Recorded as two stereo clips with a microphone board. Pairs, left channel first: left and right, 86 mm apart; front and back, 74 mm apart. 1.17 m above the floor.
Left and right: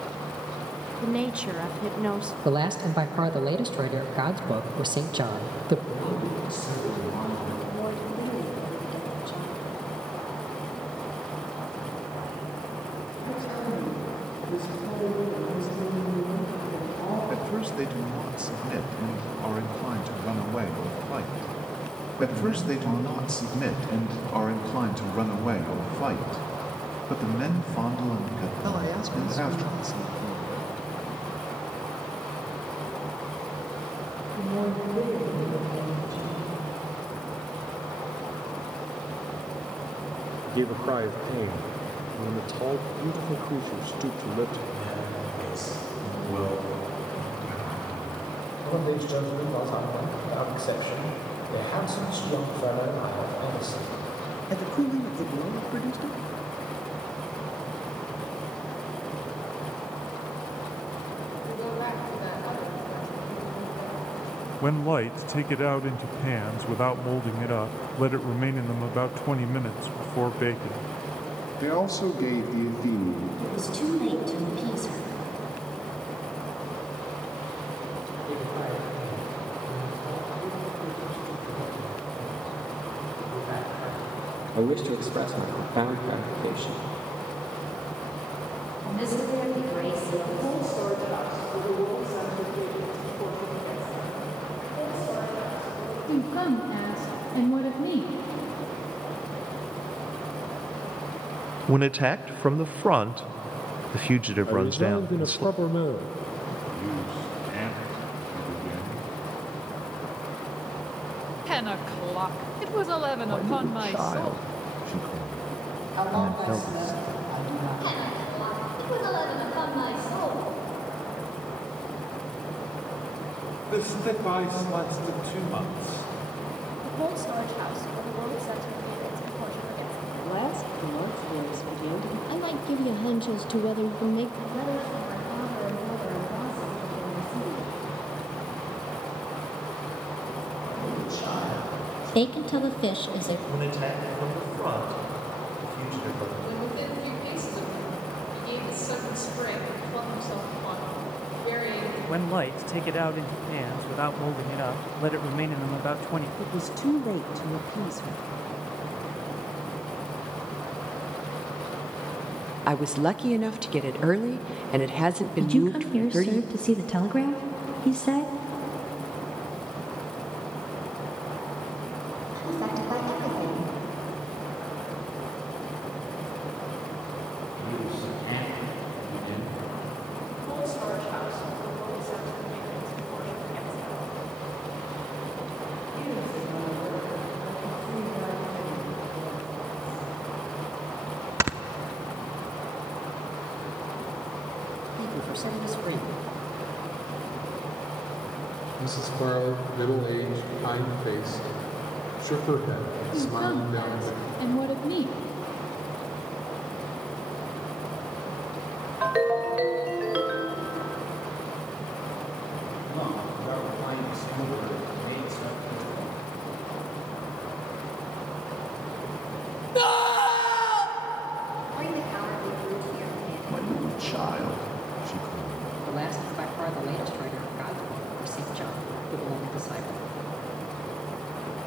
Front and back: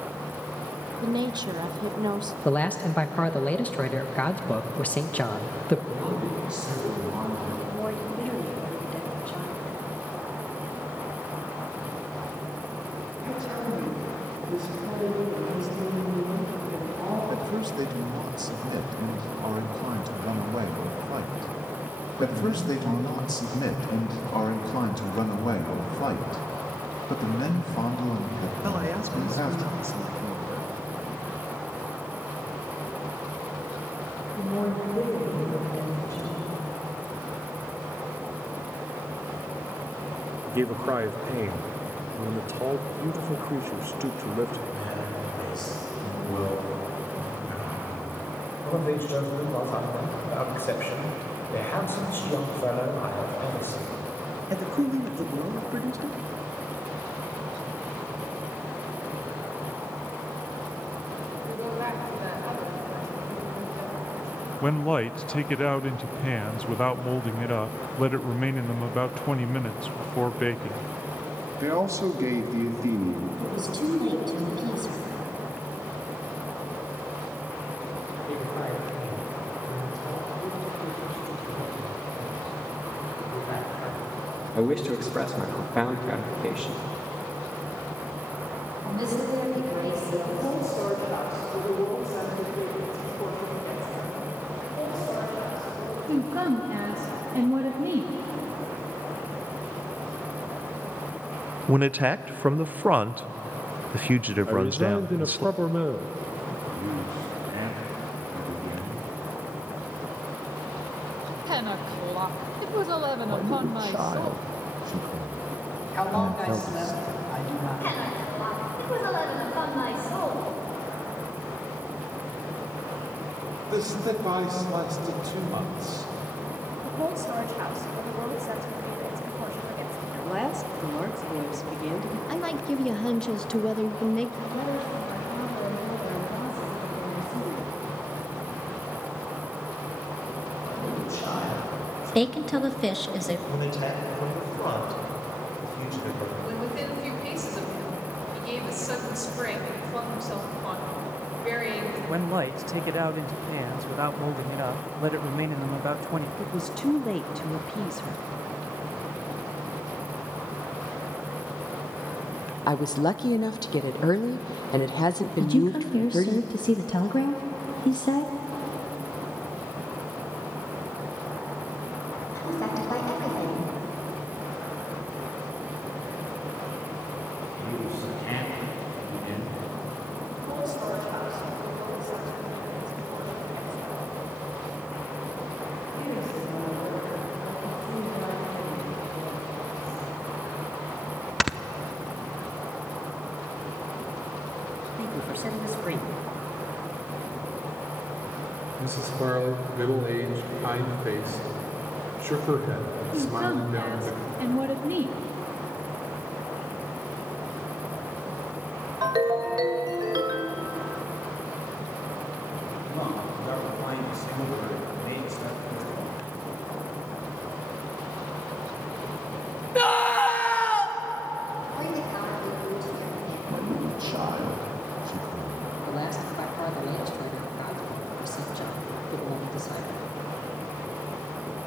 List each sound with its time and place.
1.0 s a woman speaking: 165° right, 1.1 m
2.5 s a man speaking: 65° right, 1.1 m
5.9 s a man speaking: 105° left, 8.5 m
7.6 s a woman speaking: 70° left, 3 m
13.2 s a woman speaking: 100° left, 9.5 m
17.3 s a man speaking: 165° right, 1.7 m
22.2 s a man speaking: 10° left, 2 m
28.6 s a man speaking: 125° right, 2.0 m
34.4 s a woman speaking: 45° right, 5 m
40.5 s a man speaking: 125° right, 1.2 m
44.7 s a man speaking: 5° left, 9.5 m
48.6 s a man speaking: 60° left, 4.5 m
54.5 s a man speaking: 140° left, 1.7 m
61.5 s a woman speaking: 130° left, 4.5 m
64.6 s a man speaking: 60° left, 0.5 m
71.6 s a man speaking: 135° left, 1.8 m
73.4 s a woman speaking: 170° left, 8 m
78.2 s a man speaking: 30° right, 4 m
84.5 s a man speaking: 85° right, 1.7 m
88.8 s a woman speaking: 155° left, 7 m
90.3 s a woman speaking: 45° left, 3.5 m
94.6 s a woman speaking: 25° left, 6.5 m
96.1 s a woman speaking: 130° left, 1.7 m
101.7 s a man speaking: 140° right, 0.5 m
104.5 s a man speaking: 110° left, 0.6 m
106.7 s a man speaking: straight behind, 1.9 m
111.5 s a woman speaking: 175° right, 1.1 m
113.3 s a man speaking: 160° right, 0.6 m
115.9 s a man speaking: 70° right, 4 m
117.8 s a woman speaking: 65° left, 5.5 m
123.7 s a man speaking: 160° left, 3 m
126.8 s a woman speaking: 130° right, 1.8 m
130.1 s a woman speaking: 95° left, 1.9 m
132.3 s a woman speaking: 80° left, 1.1 m
134.5 s a woman speaking: 15° left, 3 m
140.6 s a man speaking: 50° left, 5.5 m
142.2 s a woman speaking: 90° left, 1.4 m
143.5 s a man speaking: 25° right, 5.5 m
146.4 s a woman speaking: 95° left, 5 m
152.1 s a man speaking: 150° left, 0.7 m
156.4 s a woman speaking: 75° left, 0.6 m
162.7 s a woman speaking: 10° right, 0.8 m
165.4 s a woman speaking: 15° left, 1.2 m
172.3 s a woman speaking: 40° right, 6.5 m
177.5 s a man speaking: 50° left, 6.5 m
180.3 s a woman speaking: 160° left, 9.5 m
185.9 s a woman speaking: 20° right, 4.5 m
191.4 s snoring: 85° right, 0.7 m
195.0 s a man speaking: 115° right, 2 m
198.8 s a man speaking: 125° left, 3 m
203.1 s a woman speaking: 125° left, 2 m
209.0 s a ringtone: 165° right, 2.5 m
212.8 s a man speaking: 45° left, 5 m
219.8 s a scream: 70° left, 1.8 m
221.8 s a woman speaking: 20° right, 4 m
223.5 s a man speaking: straight behind, 1.6 m
225.9 s a man speaking: 15° right, 2.5 m